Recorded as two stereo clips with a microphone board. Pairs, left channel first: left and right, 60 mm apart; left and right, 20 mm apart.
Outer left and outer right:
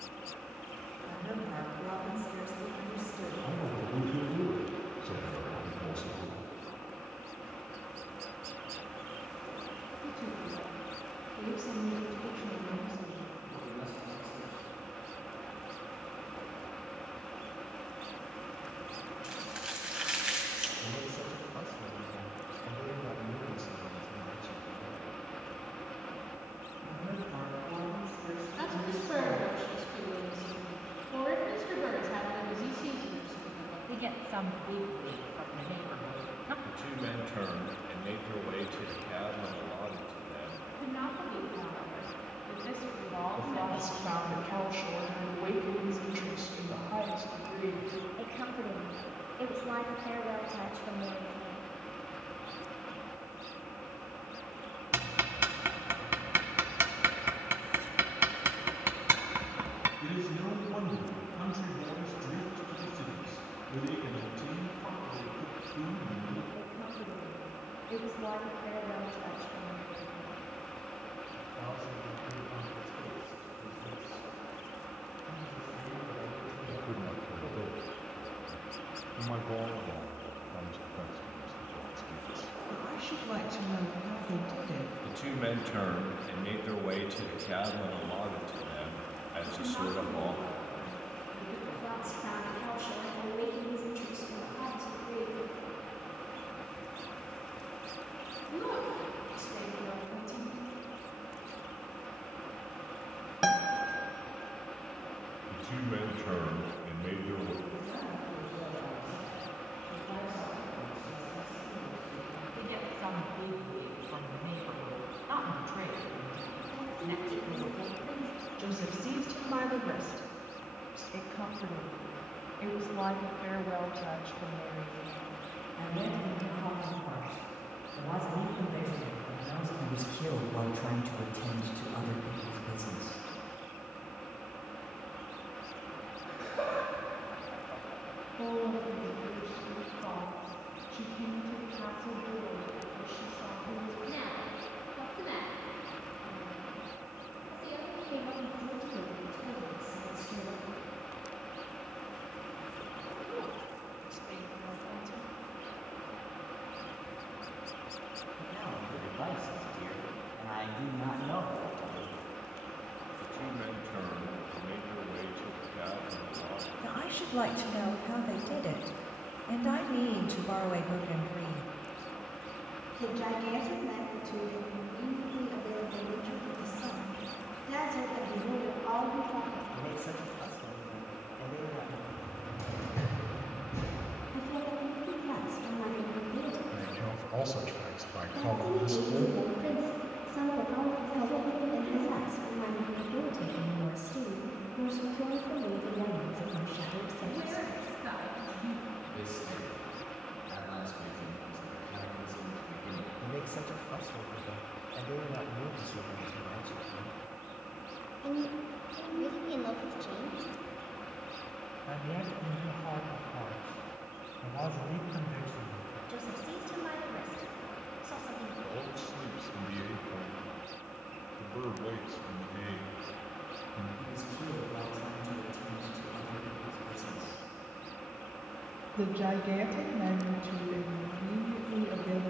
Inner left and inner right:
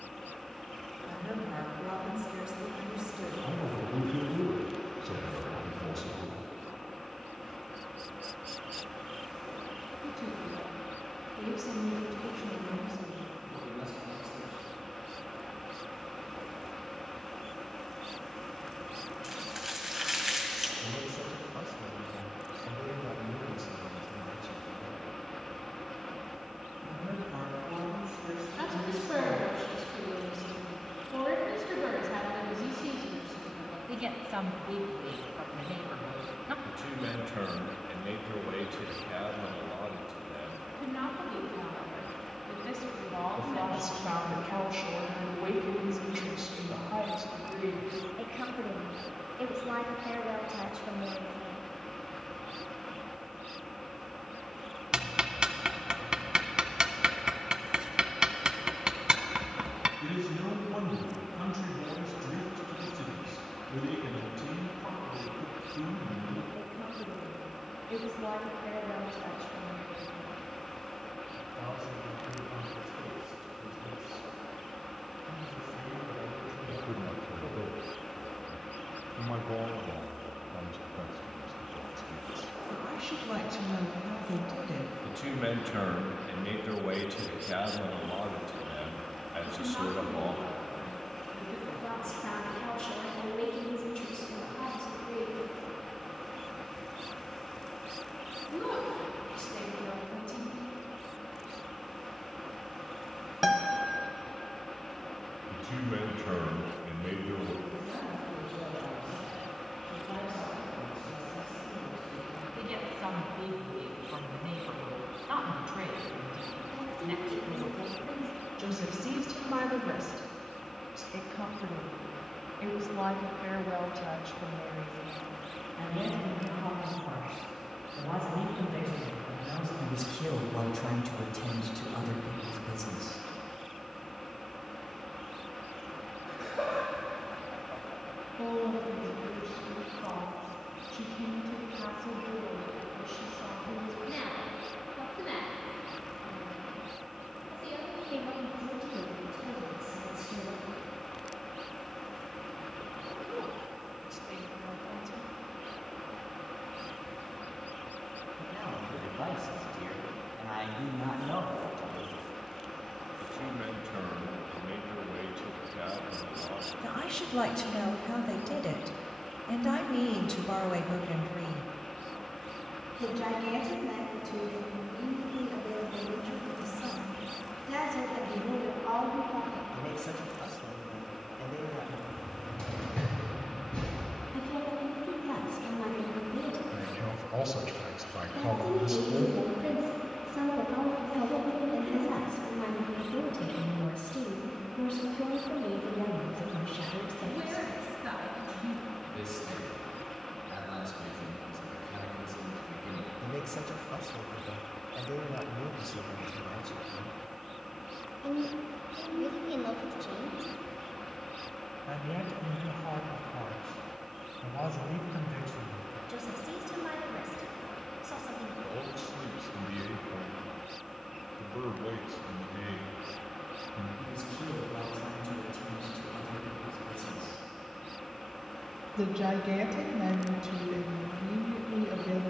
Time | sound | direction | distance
1.1 | a woman speaking | 30° right (ahead or behind) | 4 m
3.4 | a man speaking | 20° left (ahead or behind) | 2.5 m
10.0 | a woman speaking | 10° left (ahead or behind) | 1.8 m
13.4 | a man speaking | 15° right (ahead or behind) | 4 m
19.2 | crumpling | 10° right (ahead or behind) | 1.9 m
20.8 | a man speaking | 10° left (ahead or behind) | 1.4 m
26.8 | a woman speaking | 30° right (ahead or behind) | 3 m
28.6 | a woman speaking | 10° left (ahead or behind) | 1.9 m
33.9 | a woman speaking | 40° right (ahead or behind) | 1.3 m
36.6 | a man speaking | 15° right (ahead or behind) | 1.2 m
40.7 | a woman speaking | 25° left (ahead or behind) | 2.5 m
43.4 | a woman speaking | 10° right (ahead or behind) | 1.5 m
48.2 | a woman speaking | 30° right (ahead or behind) | 1.1 m
54.9 | ticking | 45° right (ahead or behind) | 0.5 m
60.0 | a man speaking | 15° left (ahead or behind) | 2.5 m
66.5 | a woman speaking | 50° left (ahead or behind) | 4 m
71.4 | a man speaking | 15° right (ahead or behind) | 1.4 m
76.7 | a man speaking | centre (ahead or behind) | 1.0 m
82.7 | a woman speaking | 5° right (ahead or behind) | 2.5 m
85.0 | a man speaking | centre (ahead or behind) | 1.2 m
89.5 | a woman speaking | 30° right (ahead or behind) | 2 m
91.7 | a woman speaking | 50° left (ahead or behind) | 5 m
98.5 | a woman speaking | 60° left (ahead or behind) | 4 m
103.4 | a guitar | 5° right (ahead or behind) | 0.8 m
105.5 | a man speaking | 10° right (ahead or behind) | 1.1 m
107.6 | a man speaking | 70° left (ahead or behind) | 4 m
112.5 | a woman speaking | 45° right (ahead or behind) | 2.5 m
116.7 | a woman speaking | 10° left (ahead or behind) | 2.5 m
118.6 | a woman speaking | 20° right (ahead or behind) | 1.5 m
121.1 | a woman speaking | 20° left (ahead or behind) | 1.3 m
125.8 | a man speaking | 50° left (ahead or behind) | 4.5 m
129.8 | a man speaking | 30° left (ahead or behind) | 1.7 m
136.3 | laughter | 10° left (ahead or behind) | 1.2 m
138.4 | a woman speaking | 40° left (ahead or behind) | 4 m
144.1 | a woman speaking | 80° left | 4.5 m
148.4 | a woman speaking | 10° right (ahead or behind) | 5 m
153.2 | a woman speaking | 15° right (ahead or behind) | 1.2 m
158.4 | a man speaking | 20° left (ahead or behind) | 2 m
163.2 | a man speaking | 35° right (ahead or behind) | 1.2 m
166.8 | a woman speaking | 35° left (ahead or behind) | 1.1 m
173.0 | a woman speaking | 15° left (ahead or behind) | 3.5 m
179.7 | a man speaking | 40° left (ahead or behind) | 2 m
182.1 | a cupboard door | 60° left (ahead or behind) | 4.5 m
184.3 | a woman speaking | 60° left (ahead or behind) | 2.5 m
186.7 | a man speaking | 10° right (ahead or behind) | 1.3 m
188.3 | a woman speaking | 15° right (ahead or behind) | 4.5 m
191.1 | a woman speaking | 65° left (ahead or behind) | 2.5 m
197.2 | a woman speaking | 30° right (ahead or behind) | 3 m
199.0 | a man speaking | 20° left (ahead or behind) | 2.5 m
203.2 | a man speaking | 25° left (ahead or behind) | 1.0 m
208.2 | a woman speaking | 10° left (ahead or behind) | 1.0 m
211.9 | a man speaking | 30° left (ahead or behind) | 1.4 m
216.1 | a woman speaking | 20° right (ahead or behind) | 1.5 m
218.6 | a man speaking | 5° right (ahead or behind) | 1.1 m
224.0 | a man speaking | 65° left (ahead or behind) | 3.5 m
229.0 | a woman speaking | 30° right (ahead or behind) | 1.4 m